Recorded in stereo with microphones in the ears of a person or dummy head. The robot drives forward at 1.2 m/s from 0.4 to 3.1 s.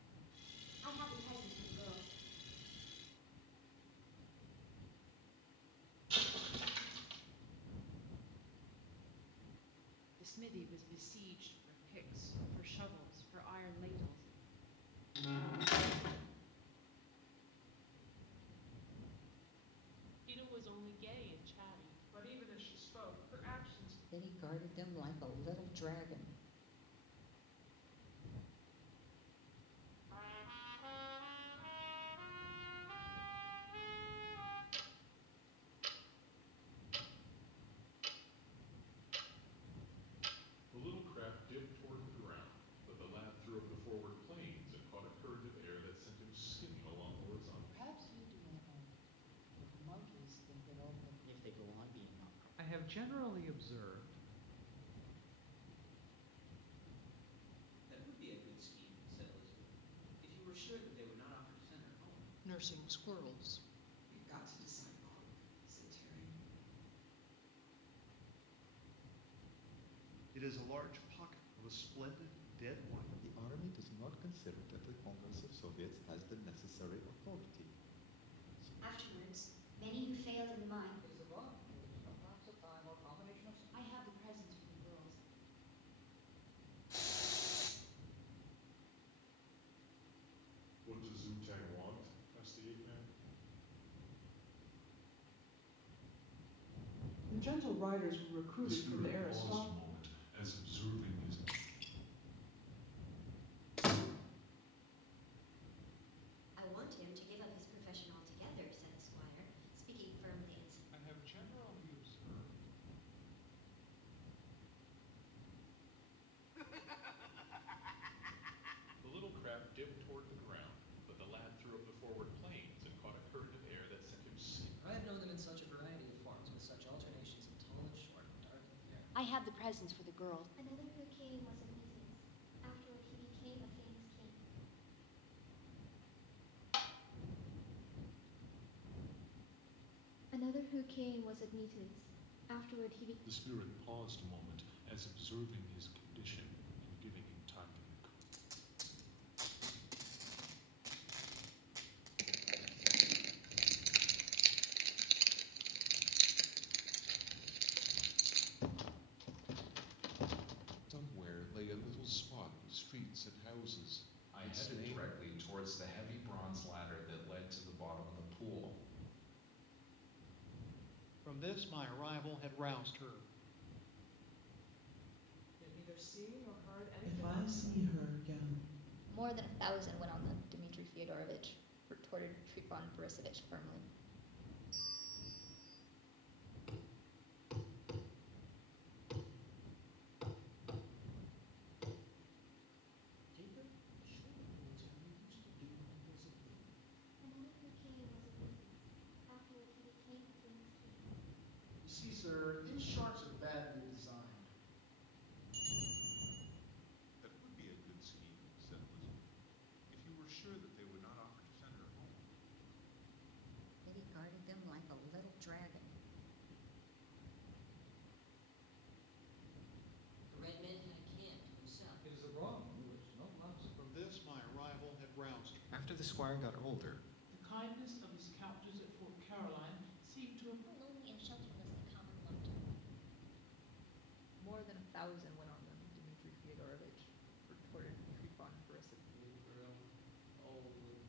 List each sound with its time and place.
0.8 s a woman speaking: 50° right (ahead or behind), 5.5 m; by 2.1 s 65° right (ahead or behind), 4.5 m
6.1 s an explosion: 30° right (ahead or behind), 1.8 m
10.2 s a woman speaking: 40° right (ahead or behind), 1.1 m
15.2 s a door slam: 55° left (ahead or behind), 1.3 m
20.3 s a woman speaking: 40° right (ahead or behind), 1.3 m
22.1 s a woman speaking: 5° left (ahead or behind), 2.5 m
24.1 s a woman speaking: 20° left (ahead or behind), 1.4 m
30.1 s a trumpet: 20° right (ahead or behind), 1.1 m
34.7 s ticking: 35° right (ahead or behind), 0.9 m
40.7 s a man speaking: 25° right (ahead or behind), 2.5 m
47.7 s a woman speaking: 25° right (ahead or behind), 2 m
51.2 s a man speaking: 65° right (ahead or behind), 1.4 m
52.6 s a man speaking: 55° right (ahead or behind), 0.6 m
57.9 s a man speaking: 50° right (ahead or behind), 4.5 m
62.4 s a woman speaking: 75° left (ahead or behind), 1.0 m
64.1 s a woman speaking: 55° right (ahead or behind), 4 m
70.3 s a man speaking: 40° right (ahead or behind), 0.8 m
73.2 s a man speaking: 45° left (ahead or behind), 1.3 m
78.8 s a woman speaking: 90° right, 6.5 m
81.0 s a man speaking: 15° right (ahead or behind), 2.5 m
83.7 s a woman speaking: 45° right (ahead or behind), 2.5 m
86.9 s a hiss: 25° left (ahead or behind), 0.9 m
90.8 s a man speaking: 35° right (ahead or behind), 3 m
97.3 s a woman speaking: 20° right (ahead or behind), 2.5 m
98.6 s a man speaking: 70° right (ahead or behind), 5 m
101.5 s a splash: 5° left (ahead or behind), 0.9 m
103.8 s a door slam: 10° left (ahead or behind), 1.2 m
106.6 s a woman speaking: 80° right, 3 m
110.9 s a man speaking: 45° left (ahead or behind), 2 m
116.5 s laughter: 10° left (ahead or behind), 0.8 m
119.0 s a man speaking: 30° right (ahead or behind), 1.5 m
124.8 s a man speaking: 65° right (ahead or behind), 2.5 m
129.2 s a woman speaking: 35° left (ahead or behind), 0.7 m
130.6 s a woman speaking: 5° right (ahead or behind), 3 m
136.7 s tapping: 85° left, 1.1 m
140.3 s a woman speaking: 35° left (ahead or behind), 0.6 m
143.2 s a man speaking: 25° right (ahead or behind), 1.6 m
148.2 s tape being pulled: 15° right (ahead or behind), 0.7 m
152.2 s crushing: 60° right (ahead or behind), 0.7 m
158.6 s a rattle: 70° left (ahead or behind), 0.6 m
160.9 s a man speaking: 30° left (ahead or behind), 1.3 m
164.3 s a man speaking: centre (ahead or behind), 3.5 m
171.2 s a man speaking: 10° left (ahead or behind), 1.1 m
175.6 s a woman speaking: 10° left (ahead or behind), 3 m
177.1 s a woman speaking: 55° right (ahead or behind), 1.3 m
179.1 s a woman speaking: 25° right (ahead or behind), 1.0 m
184.7 s a bell: 45° right (ahead or behind), 2.5 m
186.7 s a thud: 10° left (ahead or behind), 2.0 m
193.3 s a man speaking: 45° right (ahead or behind), 2 m
197.2 s a woman speaking: 20° right (ahead or behind), 3.5 m
201.8 s a man speaking: 85° right, 5 m
205.5 s a bell: 70° right (ahead or behind), 4 m
207.2 s a man speaking: 70° left (ahead or behind), 1.5 m
213.8 s a woman speaking: 70° right (ahead or behind), 1.0 m
220.3 s a man speaking: 80° right, 5.5 m
222.0 s a man speaking: 50° right (ahead or behind), 1.3 m
223.8 s a man speaking: 35° left (ahead or behind), 1.5 m
225.7 s a man speaking: 70° left (ahead or behind), 1.0 m
227.3 s a woman speaking: 65° right (ahead or behind), 2.5 m
230.7 s a woman speaking: 25° right (ahead or behind), 2.5 m
234.4 s a woman speaking: 30° left (ahead or behind), 0.7 m
239.1 s a man speaking: 60° right (ahead or behind), 3.5 m